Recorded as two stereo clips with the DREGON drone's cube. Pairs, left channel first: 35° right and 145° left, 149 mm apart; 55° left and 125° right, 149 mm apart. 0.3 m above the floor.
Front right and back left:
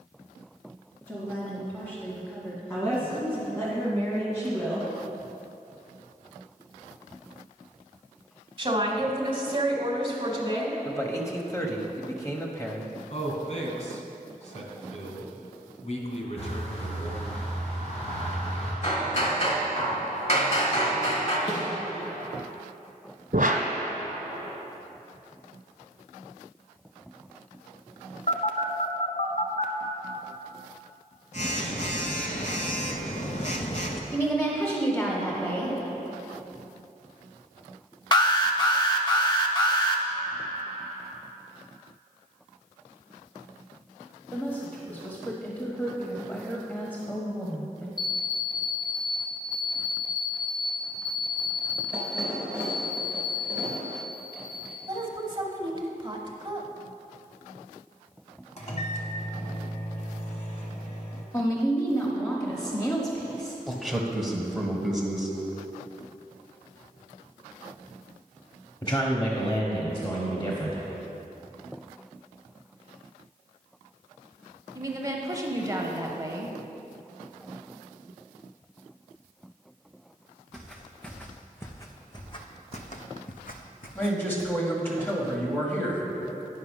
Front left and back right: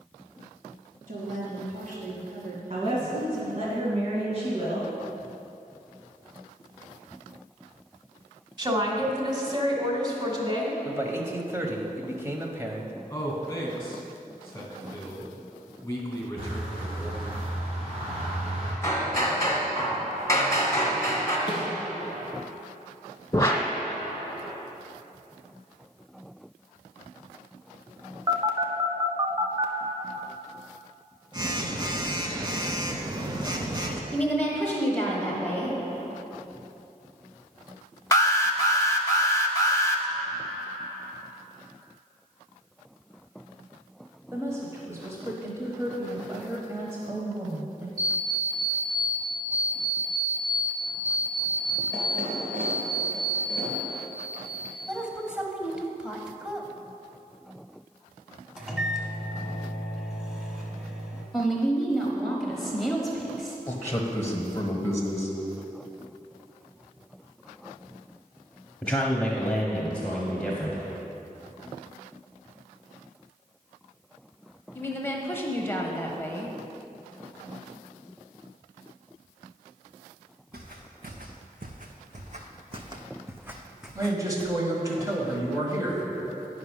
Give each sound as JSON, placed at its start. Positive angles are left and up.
{"t": 1.1, "sound": "a woman speaking", "azimuth_deg": -110, "distance_m": 3.5}
{"t": 2.7, "sound": "a woman speaking", "azimuth_deg": -105, "distance_m": 2.0}
{"t": 8.6, "sound": "a woman speaking", "azimuth_deg": -175, "distance_m": 1.6}
{"t": 10.8, "sound": "a man speaking", "azimuth_deg": -75, "distance_m": 1.0}
{"t": 13.1, "sound": "a man speaking", "azimuth_deg": -15, "distance_m": 2.5}
{"t": 16.4, "sound": "a bird", "azimuth_deg": -80, "distance_m": 3.0}
{"t": 18.8, "sound": "hammering", "azimuth_deg": -10, "distance_m": 1.4}
{"t": 21.5, "sound": "a snare drum", "azimuth_deg": -90, "distance_m": 2.0}
{"t": 23.3, "sound": "a whoosh", "azimuth_deg": 125, "distance_m": 1.3}
{"t": 28.3, "sound": "a phone buzzing", "azimuth_deg": -65, "distance_m": 0.8}
{"t": 34.1, "sound": "a woman speaking", "azimuth_deg": -5, "distance_m": 1.2}
{"t": 38.1, "sound": "an alarm", "azimuth_deg": 0, "distance_m": 0.7}
{"t": 44.3, "sound": "a woman speaking", "azimuth_deg": -95, "distance_m": 1.0}
{"t": 48.0, "sound": "an alarm clock", "azimuth_deg": -135, "distance_m": 3.0}
{"t": 54.9, "sound": "a woman speaking", "azimuth_deg": 155, "distance_m": 1.0}
{"t": 58.6, "sound": "a microwave", "azimuth_deg": -35, "distance_m": 1.3}
{"t": 61.3, "sound": "a woman speaking", "azimuth_deg": -35, "distance_m": 1.0}
{"t": 63.7, "sound": "a man speaking", "azimuth_deg": 45, "distance_m": 1.1}
{"t": 68.8, "sound": "a man speaking", "azimuth_deg": -15, "distance_m": 1.0}
{"t": 74.7, "sound": "a woman speaking", "azimuth_deg": 110, "distance_m": 1.0}
{"t": 80.5, "sound": "footsteps", "azimuth_deg": -125, "distance_m": 1.5}
{"t": 84.0, "sound": "a man speaking", "azimuth_deg": -95, "distance_m": 1.6}